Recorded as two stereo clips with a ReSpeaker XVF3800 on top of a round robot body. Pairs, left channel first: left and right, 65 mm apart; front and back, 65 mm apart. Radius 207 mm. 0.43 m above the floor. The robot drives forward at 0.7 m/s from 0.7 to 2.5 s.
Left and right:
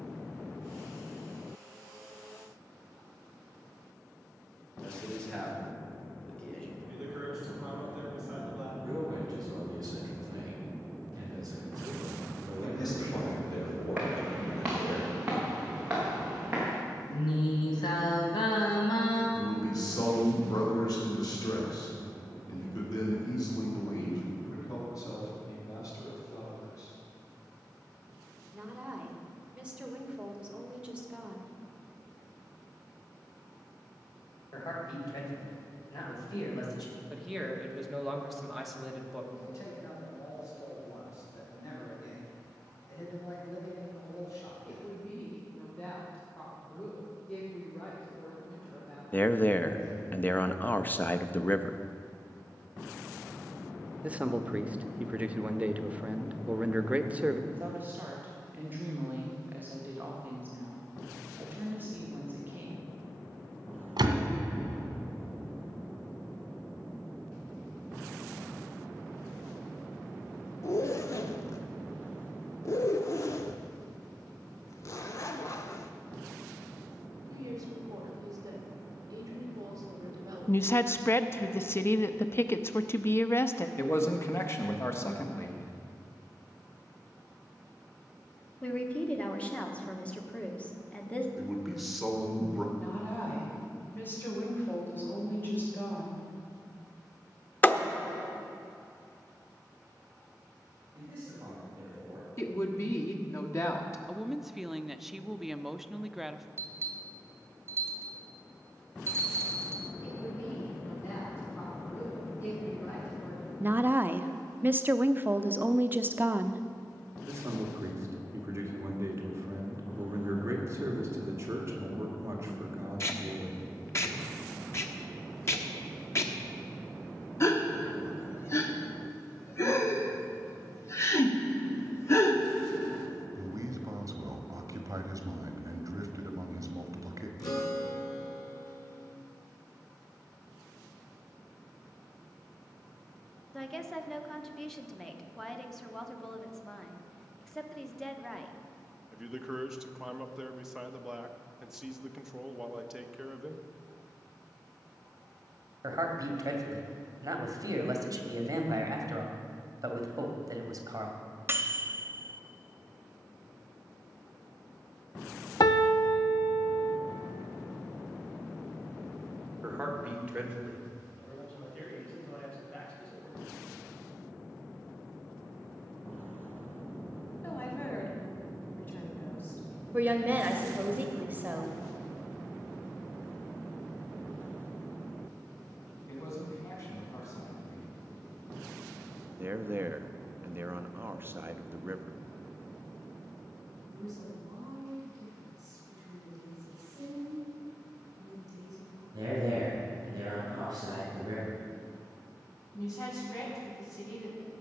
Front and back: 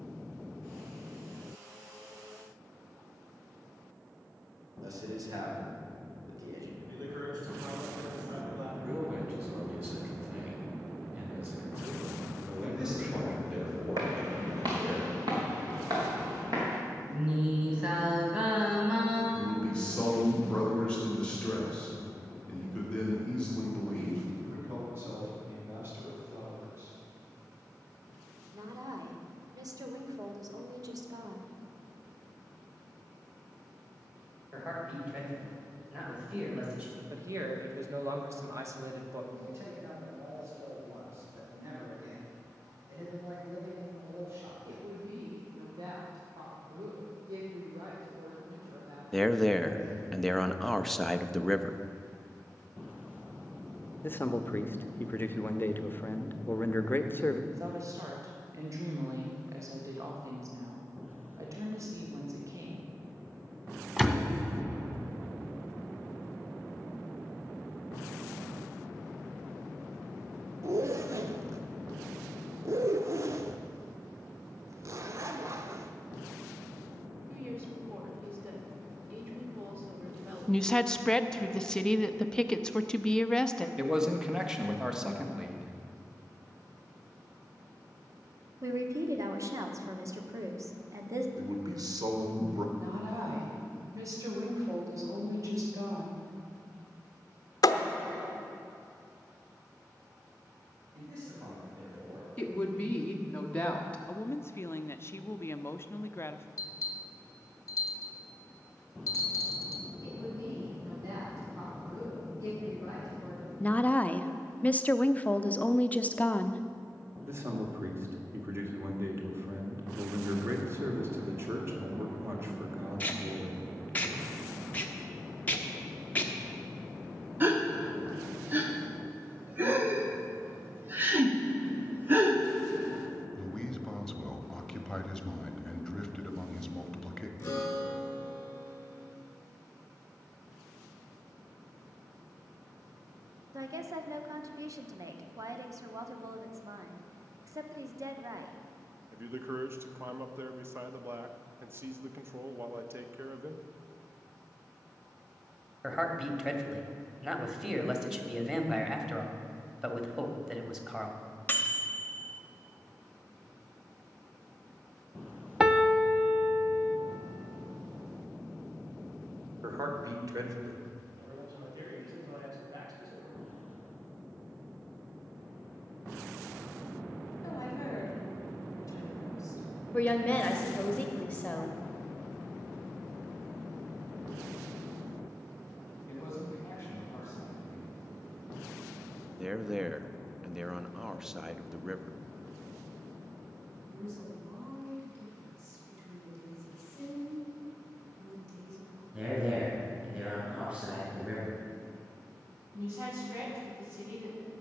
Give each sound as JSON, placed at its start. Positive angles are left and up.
{"t": 4.8, "sound": "a man speaking", "azimuth_deg": 165, "distance_m": 3.0}
{"t": 6.8, "sound": "a man speaking", "azimuth_deg": -170, "distance_m": 4.5}
{"t": 8.8, "sound": "a man speaking", "azimuth_deg": -125, "distance_m": 5.0}
{"t": 12.6, "sound": "a man speaking", "azimuth_deg": 100, "distance_m": 4.0}
{"t": 14.0, "sound": "footsteps", "azimuth_deg": -165, "distance_m": 1.9}
{"t": 17.1, "sound": "singing", "azimuth_deg": 105, "distance_m": 1.7}
{"t": 19.3, "sound": "a man speaking", "azimuth_deg": 70, "distance_m": 3.5}
{"t": 24.4, "sound": "a man speaking", "azimuth_deg": 125, "distance_m": 3.5}
{"t": 28.5, "sound": "a woman speaking", "azimuth_deg": -165, "distance_m": 1.8}
{"t": 34.5, "sound": "a man speaking", "azimuth_deg": 105, "distance_m": 3.5}
{"t": 37.1, "sound": "a man speaking", "azimuth_deg": 180, "distance_m": 1.9}
{"t": 39.3, "sound": "a man speaking", "azimuth_deg": 130, "distance_m": 4.0}
{"t": 44.6, "sound": "a woman speaking", "azimuth_deg": 165, "distance_m": 2.0}
{"t": 49.1, "sound": "a man speaking", "azimuth_deg": 80, "distance_m": 0.8}
{"t": 54.0, "sound": "a man speaking", "azimuth_deg": -30, "distance_m": 1.0}
{"t": 57.5, "sound": "a woman speaking", "azimuth_deg": -150, "distance_m": 1.7}
{"t": 64.0, "sound": "a door slam", "azimuth_deg": -95, "distance_m": 1.8}
{"t": 70.6, "sound": "a zipper", "azimuth_deg": 135, "distance_m": 0.6}
{"t": 77.3, "sound": "a woman speaking", "azimuth_deg": -125, "distance_m": 3.0}
{"t": 80.5, "sound": "a woman speaking", "azimuth_deg": 70, "distance_m": 0.8}
{"t": 83.8, "sound": "a man speaking", "azimuth_deg": 105, "distance_m": 1.5}
{"t": 88.6, "sound": "a woman speaking", "azimuth_deg": 155, "distance_m": 1.6}
{"t": 91.4, "sound": "a man speaking", "azimuth_deg": 180, "distance_m": 2.0}
{"t": 92.8, "sound": "a woman speaking", "azimuth_deg": 145, "distance_m": 3.5}
{"t": 97.6, "sound": "a thud", "azimuth_deg": 25, "distance_m": 0.9}
{"t": 100.9, "sound": "a man speaking", "azimuth_deg": -155, "distance_m": 3.5}
{"t": 102.4, "sound": "a woman speaking", "azimuth_deg": 60, "distance_m": 1.5}
{"t": 104.1, "sound": "a woman speaking", "azimuth_deg": -5, "distance_m": 0.8}
{"t": 106.6, "sound": "a bell", "azimuth_deg": -40, "distance_m": 0.5}
{"t": 110.0, "sound": "a woman speaking", "azimuth_deg": 140, "distance_m": 5.0}
{"t": 113.6, "sound": "a woman speaking", "azimuth_deg": -55, "distance_m": 0.8}
{"t": 117.3, "sound": "a man speaking", "azimuth_deg": -135, "distance_m": 2.0}
{"t": 123.0, "sound": "tape being pulled", "azimuth_deg": 55, "distance_m": 1.4}
{"t": 127.4, "sound": "a gasp", "azimuth_deg": 125, "distance_m": 1.5}
{"t": 133.3, "sound": "a man speaking", "azimuth_deg": -85, "distance_m": 1.5}
{"t": 137.4, "sound": "a guitar", "azimuth_deg": 55, "distance_m": 1.7}
{"t": 143.5, "sound": "a woman speaking", "azimuth_deg": 175, "distance_m": 1.3}
{"t": 149.1, "sound": "a man speaking", "azimuth_deg": -170, "distance_m": 1.1}
{"t": 155.8, "sound": "a man speaking", "azimuth_deg": -100, "distance_m": 1.9}
{"t": 161.5, "sound": "a microwave", "azimuth_deg": -50, "distance_m": 1.2}
{"t": 165.6, "sound": "a piano", "azimuth_deg": 105, "distance_m": 1.1}
{"t": 169.6, "sound": "a man speaking", "azimuth_deg": -160, "distance_m": 1.8}
{"t": 171.1, "sound": "a man speaking", "azimuth_deg": 165, "distance_m": 4.0}
{"t": 177.4, "sound": "a woman speaking", "azimuth_deg": 30, "distance_m": 1.6}
{"t": 179.9, "sound": "a woman speaking", "azimuth_deg": -55, "distance_m": 1.4}
{"t": 186.1, "sound": "a man speaking", "azimuth_deg": 55, "distance_m": 4.0}
{"t": 189.4, "sound": "a man speaking", "azimuth_deg": -105, "distance_m": 0.8}
{"t": 193.9, "sound": "a woman speaking", "azimuth_deg": -130, "distance_m": 5.5}
{"t": 199.1, "sound": "a man speaking", "azimuth_deg": -110, "distance_m": 4.0}
{"t": 202.7, "sound": "a woman speaking", "azimuth_deg": 125, "distance_m": 4.5}